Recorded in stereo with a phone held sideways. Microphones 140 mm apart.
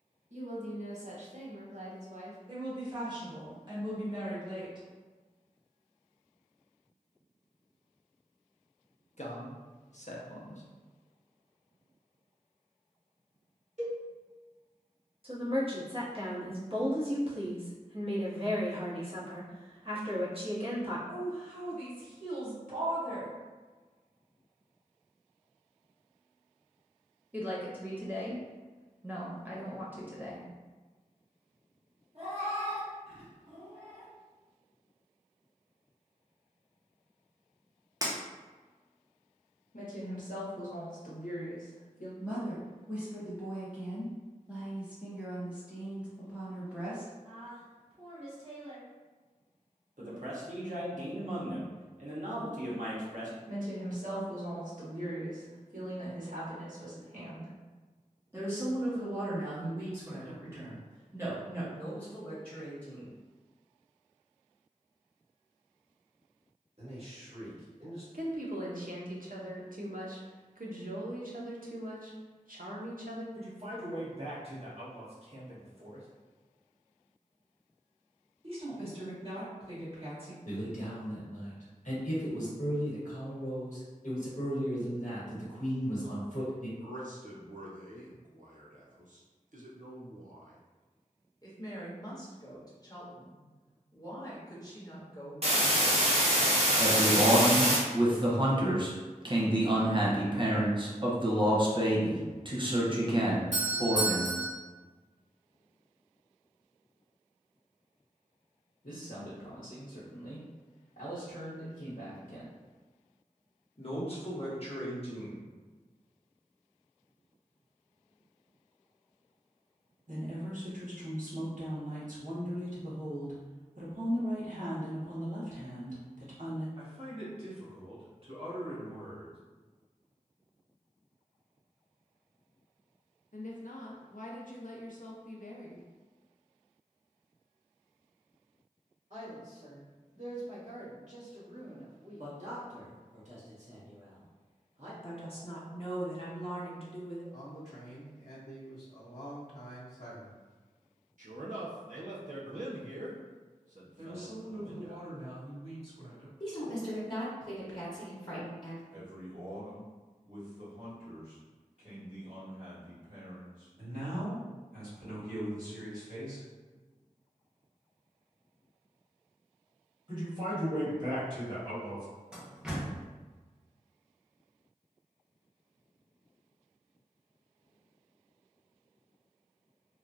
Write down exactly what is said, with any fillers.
"You will do no such thing," replied his wife. "It will be fashionable, and we'll be married late." "Gone," said Holmes. So the merchant sat down as bold as you please, and made a very hearty supper, after which he again thought, "Oh, how these heels bother!" "You'd like it to be today?" "No, I don't want to today." Mathieu himself was almost delirious. Feel- "Mother," whispered the boy again, laying his finger on the stains upon her breast. "Ah, poor Miss Taylor." "But the prestige I have gained among them, and the novelty of my express—" Mathieu himself was almost delirious, feeling that his happiness was at hand. "There is someone over the water now who weeps when I don't return. No, no, no one's to lecture aid to me." Then they shriek. Can people enchant each other too much? Cajole each other too much? Charm each other? Could you find your way back to the outlaws' camp in the forest? "Please don't, Mister McNutt," pleaded Patsy. They lay down that night, and if it was early the color rose, it was earlier than that that the queen was on foot. "Arrested, were they?" inquired Athos. "Is it known why?" If Mary must go to Cheltenham, why could she not go? Along with the hunters came the unhappy parents of the lost baby to search again for him. This sounded promising, certainly. Alice turned and came back again. "Notes for lecture eighteen. Then ever Sir Tristram smote down knights wonderly to behold, but upon the right hand and upon the left hand, that un... I find it difficult to utter in words." "And if not, why did you let yourself be buried?" "Idle, sir. There's my garden, just a ruin of wheat." "But, doctor," protested Samuel, I... "Thou dost not know that I'm larning to do with it." On the train, Andy was a long time silent. "Sure enough, they left their glim here," said the fellow from the window. "There is someone over the water now who weeps when I don't—" "Please don't, Mister McNutt," pleaded Patsy, frightened and— "Every autumn, with the hunters, came the unhappy parents." "And now?" asked Pinocchio with a serious face. "Could you find your way back to the outlaws?"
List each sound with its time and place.
0.3 s a woman speaking: 60° right (ahead or behind), 0.8 m
2.5 s a woman speaking: 35° right (ahead or behind), 1.4 m
9.2 s a man speaking: 55° left (ahead or behind), 0.6 m
13.8 s a cowbell: 60° right (ahead or behind), 1.9 m
15.2 s a woman speaking: 45° right (ahead or behind), 1.0 m
21.1 s a woman speaking: 75° right (ahead or behind), 1.7 m
27.3 s a woman speaking: 10° right (ahead or behind), 0.5 m
32.1 s a cat meowing: 45° right (ahead or behind), 1.1 m
38.0 s breaking glass: 25° right (ahead or behind), 0.7 m
39.7 s a woman speaking: 70° left (ahead or behind), 0.9 m
42.2 s a woman speaking: 10° right (ahead or behind), 1.2 m
47.2 s a woman speaking: 50° right (ahead or behind), 1.2 m
50.0 s a man speaking: 65° right (ahead or behind), 0.9 m
53.5 s a woman speaking: 75° right (ahead or behind), 1.2 m
58.3 s a woman speaking: 20° right (ahead or behind), 0.8 m
61.7 s a man speaking: 10° left (ahead or behind), 0.7 m
66.8 s a man speaking: 45° right (ahead or behind), 1.6 m
68.1 s a woman speaking: 85° right, 0.6 m
73.3 s a man speaking: 45° right (ahead or behind), 1.2 m
78.4 s a woman speaking: 45° right (ahead or behind), 1.7 m
80.5 s a man speaking: 60° left (ahead or behind), 1.1 m
86.8 s a man speaking: 65° right (ahead or behind), 0.7 m
91.4 s a woman speaking: 25° left (ahead or behind), 0.9 m
95.4 s a hiss: 45° right (ahead or behind), 0.7 m
96.8 s a man speaking: 35° right (ahead or behind), 0.7 m
103.5 s a doorbell: 60° right (ahead or behind), 1.5 m
108.8 s a man speaking: 75° left (ahead or behind), 0.8 m
113.8 s a man speaking: 45° left (ahead or behind), 1.0 m
120.1 s a woman speaking: 70° right (ahead or behind), 1.2 m
126.8 s a man speaking: 45° right (ahead or behind), 1.0 m
133.3 s a woman speaking: 70° left (ahead or behind), 0.6 m
139.1 s a woman speaking: 55° right (ahead or behind), 1.5 m
142.2 s a man speaking: 55° right (ahead or behind), 1.3 m
145.0 s a woman speaking: 45° left (ahead or behind), 0.6 m
147.3 s a man speaking: 50° left (ahead or behind), 0.6 m
151.2 s a man speaking: 65° right (ahead or behind), 1.0 m
154.0 s a woman speaking: 50° right (ahead or behind), 1.8 m
156.4 s a woman speaking: 35° left (ahead or behind), 0.7 m
158.9 s a man speaking: 65° right (ahead or behind), 1.5 m
163.8 s a man speaking: 80° right, 1.5 m
170.1 s a man speaking: 30° right (ahead or behind), 1.4 m
172.3 s a door slam: 5° right (ahead or behind), 0.5 m